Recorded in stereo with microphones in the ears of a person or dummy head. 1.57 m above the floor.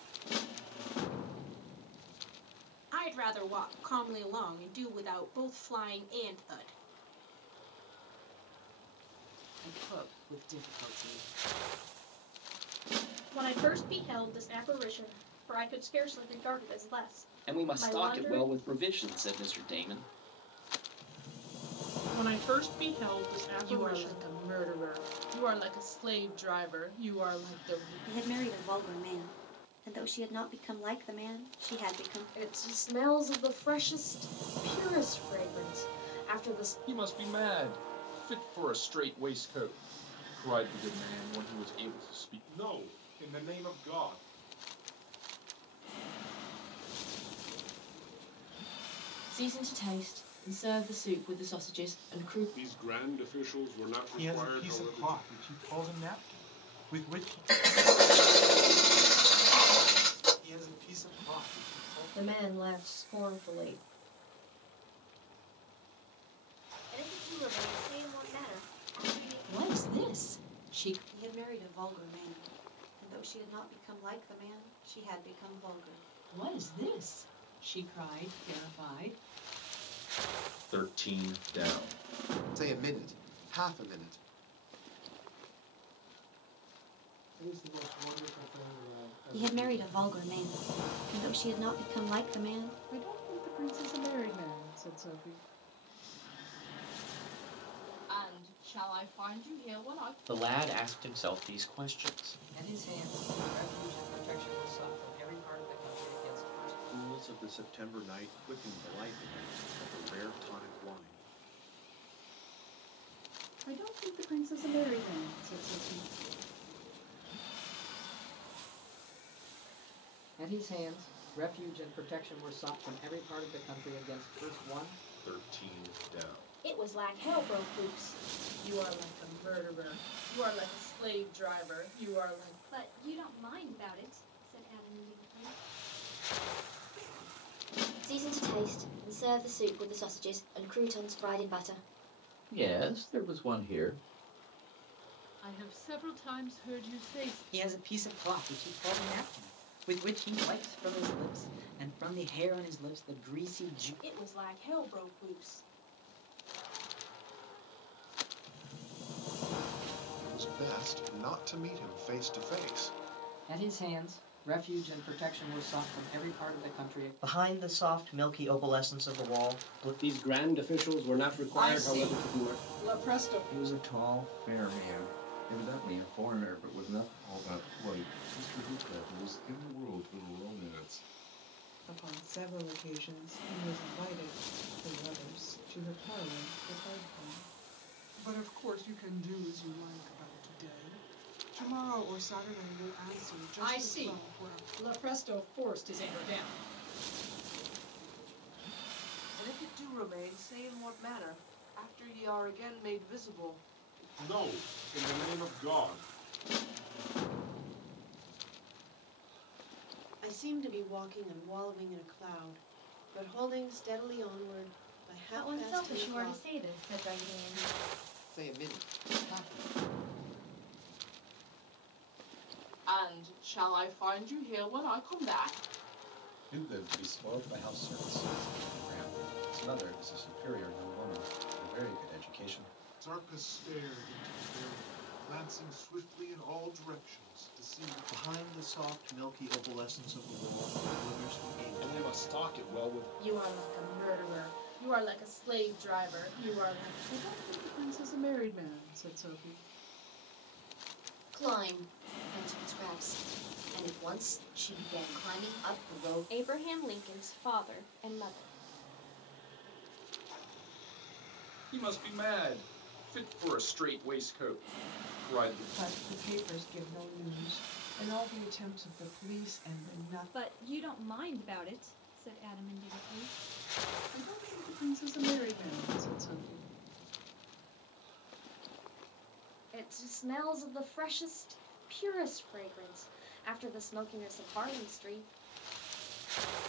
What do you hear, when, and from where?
2.9 s a woman speaking: 55° right (ahead or behind), 0.5 m
9.6 s a woman speaking: 70° right (ahead or behind), 0.6 m
13.3 s a woman speaking: 65° right (ahead or behind), 1.0 m
17.5 s a man speaking: 10° right (ahead or behind), 0.8 m
22.1 s a woman speaking: 65° right (ahead or behind), 0.7 m
23.6 s a woman speaking: 75° right (ahead or behind), 0.6 m
28.1 s a woman speaking: 10° left (ahead or behind), 1.0 m
32.4 s a woman speaking: 55° left (ahead or behind), 0.8 m
36.9 s a man speaking: 30° right (ahead or behind), 0.5 m
42.5 s a man speaking: 70° right (ahead or behind), 0.9 m
49.3 s a woman speaking: 10° left (ahead or behind), 1.3 m
52.5 s a man speaking: 55° left (ahead or behind), 0.6 m
54.2 s a man speaking: 5° right (ahead or behind), 0.6 m
57.5 s a drill: 5° right (ahead or behind), 0.8 m
60.4 s a man speaking: 85° right, 1.3 m
62.1 s a woman speaking: 40° right (ahead or behind), 0.9 m
66.9 s a woman speaking: 25° right (ahead or behind), 0.7 m
69.5 s a woman speaking: 65° right (ahead or behind), 0.7 m
71.1 s a woman speaking: 40° right (ahead or behind), 0.8 m
76.3 s a woman speaking: 75° right (ahead or behind), 1.4 m
80.7 s a man speaking: 55° left (ahead or behind), 0.8 m
82.6 s a man speaking: 70° right (ahead or behind), 0.6 m
87.4 s a man speaking: 50° right (ahead or behind), 0.7 m
89.3 s a woman speaking: 45° right (ahead or behind), 0.7 m
92.9 s a woman speaking: 10° left (ahead or behind), 0.7 m
98.1 s a woman speaking: 25° right (ahead or behind), 1.2 m
100.3 s a man speaking: 10° right (ahead or behind), 0.6 m
102.5 s a man speaking: 80° right, 1.5 m
106.9 s a man speaking: 5° right (ahead or behind), 0.7 m
113.7 s a woman speaking: 55° right (ahead or behind), 0.6 m
120.4 s a man speaking: 15° right (ahead or behind), 0.6 m
125.2 s a man speaking: 60° left (ahead or behind), 0.8 m
126.6 s a woman speaking: 60° left (ahead or behind), 0.8 m
128.6 s a woman speaking: 80° right, 1.4 m
132.7 s a woman speaking: 45° right (ahead or behind), 0.7 m
138.1 s a woman speaking: 70° right (ahead or behind), 1.1 m
142.5 s a man speaking: 65° right (ahead or behind), 1.0 m
145.4 s a woman speaking: centre (ahead or behind), 0.7 m
147.5 s a man speaking: 55° right (ahead or behind), 0.7 m
154.0 s a woman speaking: 70° left (ahead or behind), 0.9 m
160.2 s a man speaking: 85° right, 0.6 m
163.5 s a man speaking: 20° right (ahead or behind), 0.8 m
167.2 s a man speaking: 15° right (ahead or behind), 0.7 m
170.0 s a man speaking: 25° left (ahead or behind), 1.1 m
171.6 s a woman speaking: 75° right (ahead or behind), 1.3 m
173.5 s a man speaking: 50° right (ahead or behind), 0.5 m
177.1 s a man speaking: centre (ahead or behind), 1.3 m
181.9 s a woman speaking: 20° left (ahead or behind), 0.9 m
188.2 s a woman speaking: 60° right (ahead or behind), 0.7 m
193.6 s a woman speaking: 85° right, 1.6 m
199.4 s a woman speaking: 70° right (ahead or behind), 1.2 m
204.2 s a man speaking: 80° right, 1.4 m
210.2 s a woman speaking: 60° right (ahead or behind), 1.0 m
215.3 s a woman speaking: 50° right (ahead or behind), 1.2 m
218.3 s a man speaking: 45° left (ahead or behind), 0.7 m
222.9 s a woman speaking: 80° right, 1.4 m
226.5 s a man speaking: 60° right (ahead or behind), 1.3 m
233.0 s a man speaking: 85° right, 1.5 m
238.1 s a man speaking: 80° right, 1.4 m
241.8 s a man speaking: 30° left (ahead or behind), 0.9 m
243.2 s a woman speaking: 70° right (ahead or behind), 1.1 m
247.1 s a woman speaking: 75° right (ahead or behind), 0.5 m
251.3 s a woman speaking: 80° right, 1.4 m
256.3 s a woman speaking: 30° left (ahead or behind), 0.5 m
261.7 s a man speaking: 45° right (ahead or behind), 1.1 m
265.8 s a woman speaking: 10° right (ahead or behind), 0.7 m
270.3 s a woman speaking: 10° right (ahead or behind), 0.8 m
274.1 s a woman speaking: 65° left (ahead or behind), 0.9 m
279.7 s a woman speaking: centre (ahead or behind), 1.0 m